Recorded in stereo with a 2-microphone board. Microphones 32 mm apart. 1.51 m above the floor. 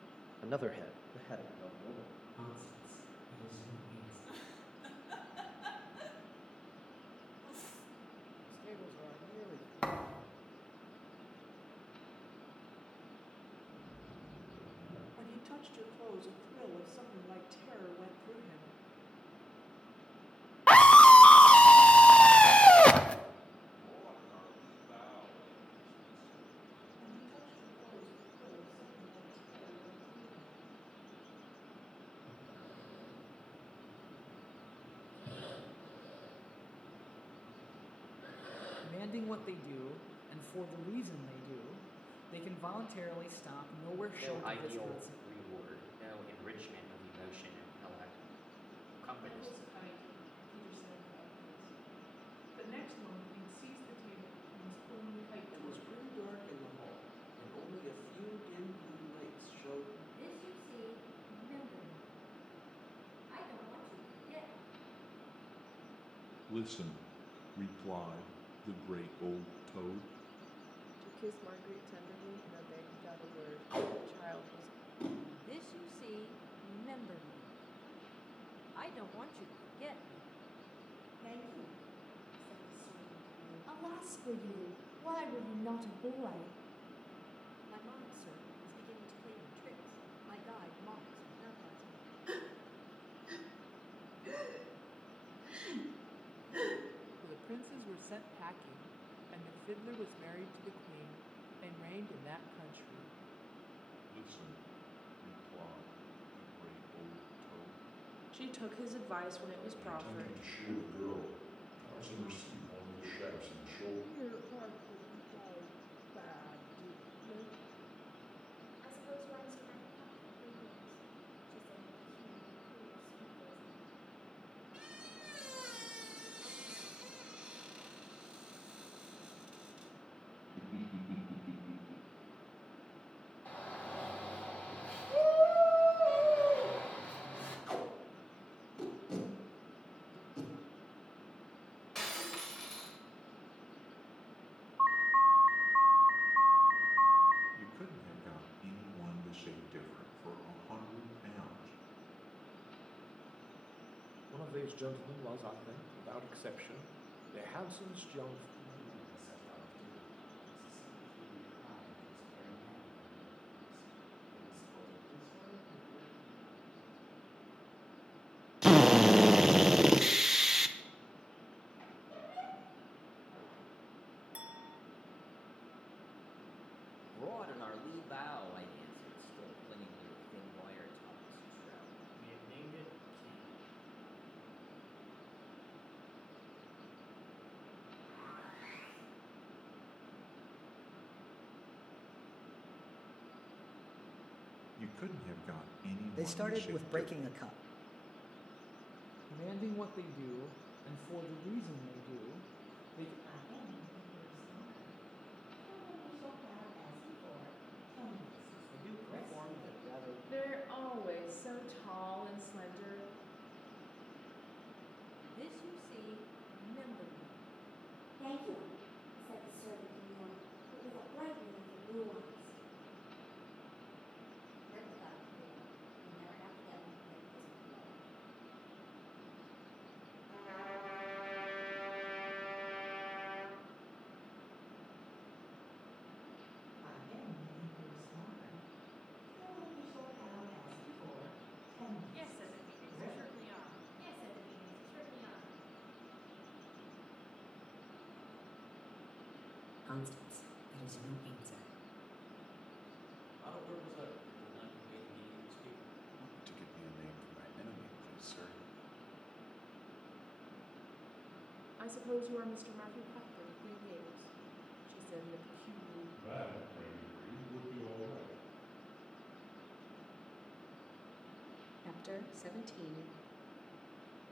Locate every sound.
0.4 s a man speaking: 40° right (ahead or behind), 0.6 m; by 2.1 s 50° left (ahead or behind), 1.6 m
2.3 s a woman speaking: 70° left (ahead or behind), 2.5 m
4.3 s a giggle: 30° left (ahead or behind), 2.5 m
8.5 s a man speaking: 45° left (ahead or behind), 0.8 m
9.8 s a thud: 35° left (ahead or behind), 1.2 m
13.7 s a splash: 45° left (ahead or behind), 1.8 m
15.2 s a woman speaking: 25° right (ahead or behind), 1.5 m
20.7 s a scream: 35° left (ahead or behind), 0.6 m
23.7 s a man speaking: 45° left (ahead or behind), 3.5 m
27.0 s a woman speaking: 40° left (ahead or behind), 3 m
32.3 s breathing: 65° left (ahead or behind), 2 m
38.8 s a man speaking: 85° left, 0.6 m
44.1 s a man speaking: 45° right (ahead or behind), 1.6 m
49.2 s a woman speaking: 75° left (ahead or behind), 5 m
55.5 s a woman speaking: 75° left (ahead or behind), 2.0 m
59.9 s a woman speaking: 50° right (ahead or behind), 5 m
66.5 s a man speaking: 15° left (ahead or behind), 0.6 m
71.0 s a woman speaking: 15° right (ahead or behind), 0.6 m
73.7 s tape being pulled: 40° left (ahead or behind), 2.5 m
75.2 s a woman speaking: 20° left (ahead or behind), 0.7 m
81.2 s a woman speaking: 35° right (ahead or behind), 1.8 m
83.7 s a woman speaking: 10° right (ahead or behind), 1.4 m
87.7 s a woman speaking: 40° right (ahead or behind), 1.0 m
92.3 s a gasp: 35° right (ahead or behind), 1.2 m
97.2 s a woman speaking: 65° right (ahead or behind), 0.5 m
104.1 s a man speaking: 45° right (ahead or behind), 1.0 m
108.3 s a woman speaking: 20° right (ahead or behind), 1.0 m
109.8 s a man speaking: 25° right (ahead or behind), 5 m
114.0 s a woman speaking: 55° left (ahead or behind), 0.7 m
118.8 s a woman speaking: 30° left (ahead or behind), 2.5 m
124.7 s a squeak: 35° right (ahead or behind), 1.7 m
130.6 s laughter: 5° left (ahead or behind), 1.2 m
133.4 s a shout: 80° left, 3 m
137.7 s tape being pulled: 15° left (ahead or behind), 2.5 m
141.9 s breaking glass: 5° left (ahead or behind), 1.8 m
144.8 s an alarm: 40° right (ahead or behind), 0.8 m
147.6 s a man speaking: 15° right (ahead or behind), 1.7 m
154.3 s a man speaking: 50° right (ahead or behind), 0.9 m
158.6 s a man speaking: 10° left (ahead or behind), 6.5 m
165.1 s a man speaking: 35° left (ahead or behind), 2 m
168.6 s a drill: 15° right (ahead or behind), 0.6 m
171.8 s a squeak: 85° left, 5 m
174.3 s a clink: 50° right (ahead or behind), 0.6 m
177.1 s a man speaking: 60° left (ahead or behind), 0.7 m
182.2 s a man speaking: 10° right (ahead or behind), 2.5 m
188.0 s a zipper: 35° left (ahead or behind), 6 m
194.8 s a man speaking: 5° left (ahead or behind), 0.8 m
196.2 s a man speaking: 10° right (ahead or behind), 0.6 m
199.3 s a man speaking: 80° left, 0.5 m
203.2 s a woman speaking: 20° right (ahead or behind), 6 m
208.7 s a man speaking: 20° right (ahead or behind), 1.3 m
210.3 s a woman speaking: 75° left (ahead or behind), 1.6 m
215.1 s a woman speaking: 20° left (ahead or behind), 2 m
218.2 s a woman speaking: 85° left, 4 m
224.7 s a woman speaking: 90° left, 4.5 m
230.3 s a trumpet: 30° left (ahead or behind), 3 m
236.8 s a woman speaking: 25° right (ahead or behind), 5.5 m
242.1 s a woman speaking: centre (ahead or behind), 1.9 m
244.0 s a woman speaking: 15° right (ahead or behind), 5.5 m
249.8 s a woman speaking: 40° left (ahead or behind), 2 m
253.4 s a man speaking: 25° left (ahead or behind), 4.5 m
256.2 s a man speaking: 40° left (ahead or behind), 1.1 m
261.8 s a woman speaking: 65° right (ahead or behind), 1.1 m
266.2 s a man speaking: 30° left (ahead or behind), 3 m
271.8 s a woman speaking: 20° left (ahead or behind), 1.2 m